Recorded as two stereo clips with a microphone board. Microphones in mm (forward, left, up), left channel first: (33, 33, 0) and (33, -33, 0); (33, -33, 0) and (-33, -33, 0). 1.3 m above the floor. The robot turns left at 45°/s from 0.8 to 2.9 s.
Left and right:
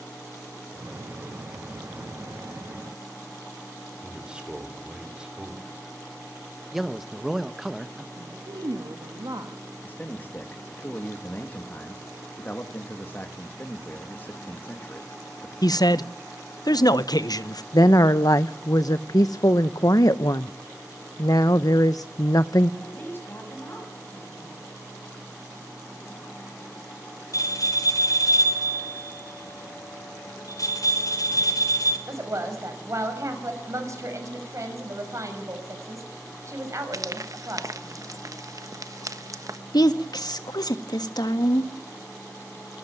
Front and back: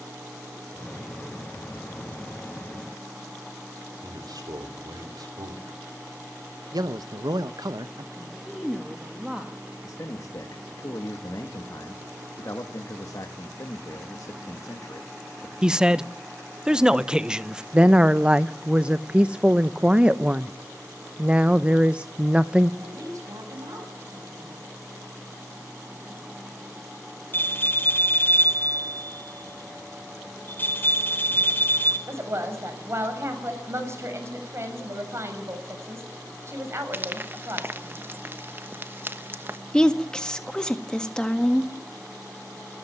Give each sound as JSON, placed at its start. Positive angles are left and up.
{"t": 4.0, "sound": "a man speaking", "azimuth_deg": -170, "distance_m": 3.5}
{"t": 6.7, "sound": "a man speaking", "azimuth_deg": -175, "distance_m": 1.0}
{"t": 8.2, "sound": "a woman speaking", "azimuth_deg": -100, "distance_m": 2.5}
{"t": 9.8, "sound": "a man speaking", "azimuth_deg": 25, "distance_m": 1.8}
{"t": 15.6, "sound": "a man speaking", "azimuth_deg": 100, "distance_m": 0.8}
{"t": 17.7, "sound": "a woman speaking", "azimuth_deg": 110, "distance_m": 0.6}
{"t": 22.8, "sound": "a woman speaking", "azimuth_deg": 145, "distance_m": 7.0}
{"t": 27.3, "sound": "a bell", "azimuth_deg": 60, "distance_m": 4.5}
{"t": 32.1, "sound": "a woman speaking", "azimuth_deg": -135, "distance_m": 6.0}
{"t": 36.9, "sound": "frying", "azimuth_deg": -125, "distance_m": 1.1}
{"t": 39.7, "sound": "a woman speaking", "azimuth_deg": 75, "distance_m": 1.6}